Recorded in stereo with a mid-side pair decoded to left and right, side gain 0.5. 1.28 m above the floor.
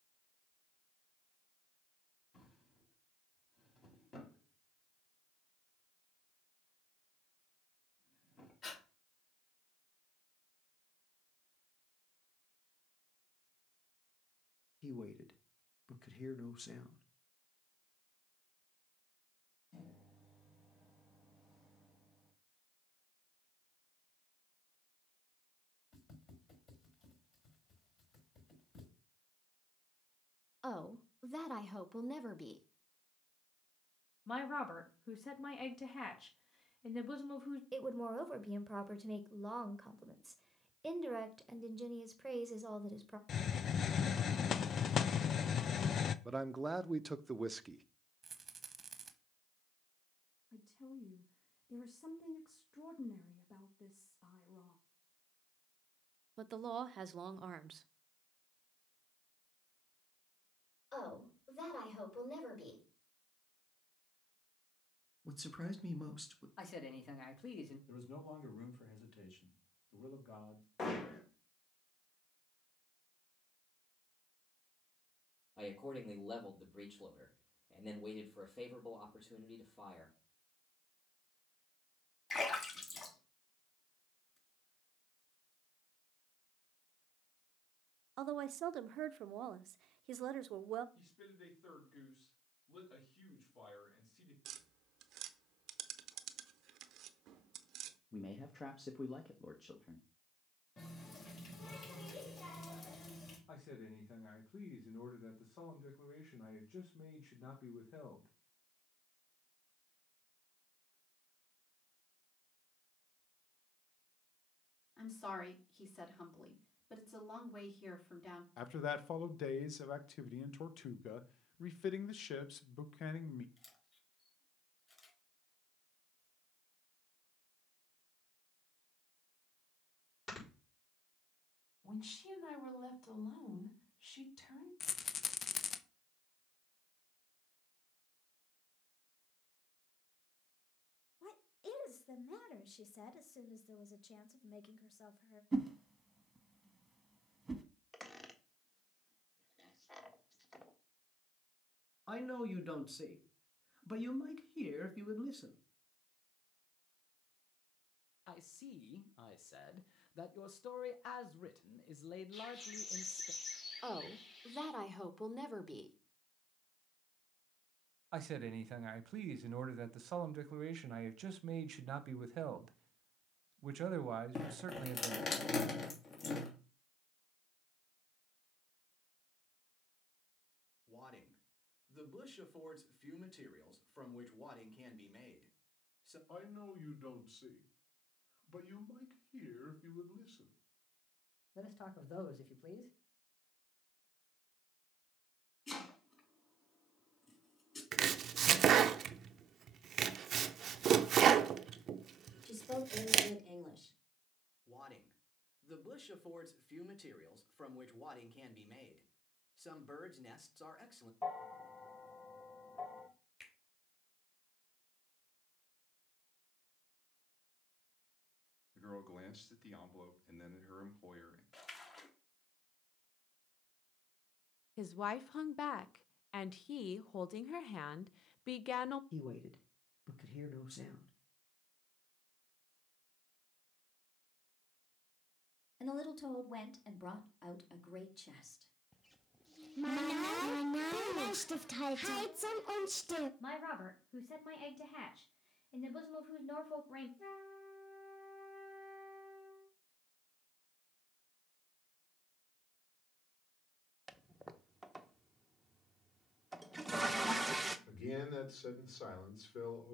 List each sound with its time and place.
2.3 s a drawer: 40° left, 3.5 m
8.6 s breathing: 45° left, 2 m
14.8 s a man speaking: 40° left, 1.3 m
19.7 s a microwave: 55° left, 5 m
25.9 s footsteps: 50° left, 5.5 m
30.6 s a woman speaking: 10° left, 0.8 m
34.3 s a woman speaking: 45° left, 1.8 m
37.7 s a woman speaking: 15° right, 1.1 m
43.3 s a hiss: 50° left, 0.5 m
46.2 s a man speaking: 20° right, 0.7 m
48.2 s a rattle: 35° right, 1.0 m
50.5 s a woman speaking: 35° left, 1.4 m
56.4 s a woman speaking: 50° right, 0.6 m
60.9 s a woman speaking: 50° left, 5 m
65.2 s a man speaking: straight ahead, 2 m
66.6 s a man speaking: 50° left, 2.5 m
67.9 s a man speaking: 65° left, 3 m
70.8 s hammering: 50° left, 2.5 m
75.6 s a man speaking: 15° left, 4.5 m
82.3 s a splash: 45° left, 3 m
88.2 s a woman speaking: 65° right, 0.6 m
91.0 s a man speaking: 60° left, 4 m
94.5 s tapping: 70° right, 0.7 m
98.1 s a man speaking: 30° left, 1.1 m
100.8 s a running tap: 50° left, 4 m
103.5 s a man speaking: 60° left, 1.7 m
115.0 s a woman speaking: 45° left, 3.5 m
118.6 s a man speaking: 65° left, 1.0 m
123.6 s a camera shutter: 15° left, 4 m
130.3 s snoring: 40° left, 4 m
131.8 s a woman speaking: 65° left, 4 m
134.8 s a rattle: 40° left, 0.7 m
141.2 s a woman speaking: 55° left, 1.5 m
145.5 s a whoosh: 20° right, 1.2 m
147.9 s a squeak: 15° left, 1.4 m
152.1 s a man speaking: 10° left, 2.5 m
158.3 s a man speaking: 70° left, 0.6 m
162.3 s a bird: 40° left, 3.5 m
163.8 s a woman speaking: 10° left, 1.3 m
168.1 s a man speaking: 60° right, 0.9 m
174.3 s dripping: 45° left, 3 m
180.9 s a man speaking: 25° left, 2.5 m
186.3 s a man speaking: 50° left, 3 m
191.6 s a man speaking: 65° left, 1.8 m
195.7 s chopping: 20° left, 4.5 m
197.9 s chopping: 55° right, 0.7 m
202.4 s a woman speaking: 30° left, 3.5 m
204.7 s a man speaking: 20° left, 2 m
211.2 s a bell: 15° left, 2 m
213.4 s a finger snap: 20° left, 3 m
218.8 s a man speaking: 45° left, 2.5 m
221.5 s a splash: 30° left, 2 m
224.8 s a woman speaking: 55° left, 0.6 m
229.1 s a man speaking: 60° left, 1.0 m
235.8 s a woman speaking: 40° left, 2.5 m
238.9 s a cupboard door: straight ahead, 0.7 m
243.4 s a woman speaking: 50° left, 1.5 m
247.2 s a flute: 35° left, 4.5 m
254.1 s a toilet flushing: 10° right, 0.9 m
257.9 s a man speaking: 60° left, 3.5 m